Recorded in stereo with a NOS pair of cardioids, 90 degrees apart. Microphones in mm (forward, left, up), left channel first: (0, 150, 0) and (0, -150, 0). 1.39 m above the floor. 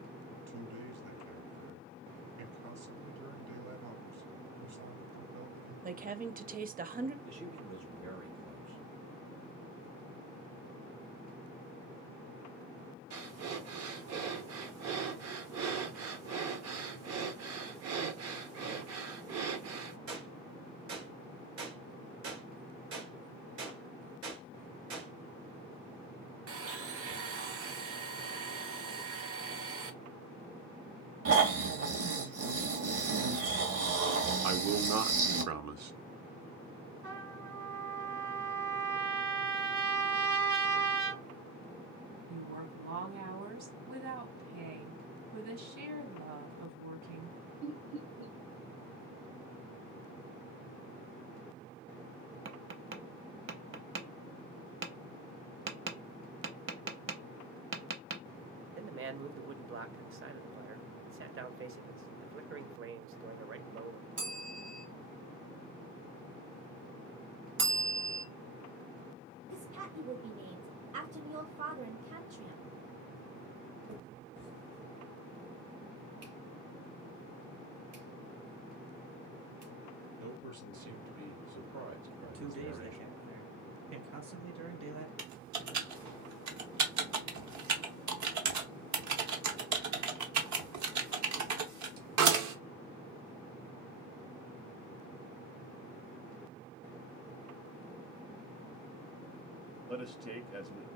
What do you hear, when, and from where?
0.3 s a man speaking: 60° right, 1.7 m
5.8 s a woman speaking: 30° right, 0.6 m
7.2 s a man speaking: 65° right, 2.5 m
13.1 s breathing: 60° right, 0.8 m
20.1 s a gunshot: 60° right, 2.5 m
26.5 s a blender: 50° right, 0.8 m
31.2 s snoring: 55° right, 1.0 m
34.4 s a man speaking: 65° right, 0.8 m
37.0 s a trumpet: 70° right, 2.5 m
42.3 s a woman speaking: 65° right, 2 m
47.6 s laughter: 60° right, 2.5 m
52.5 s tapping: 45° right, 0.9 m
58.8 s a man speaking: 45° right, 0.8 m
64.2 s a bell: 55° right, 1.4 m
67.6 s a bell: 40° right, 1.0 m
69.5 s a woman speaking: 55° right, 1.1 m
73.9 s a finger snap: 65° right, 1.7 m
80.2 s a man speaking: 65° right, 3 m
82.2 s a man speaking: 60° right, 2.5 m
85.2 s typing on a keyboard: 70° right, 0.9 m
92.2 s a snare drum: 65° right, 0.8 m
99.9 s a man speaking: 15° right, 0.6 m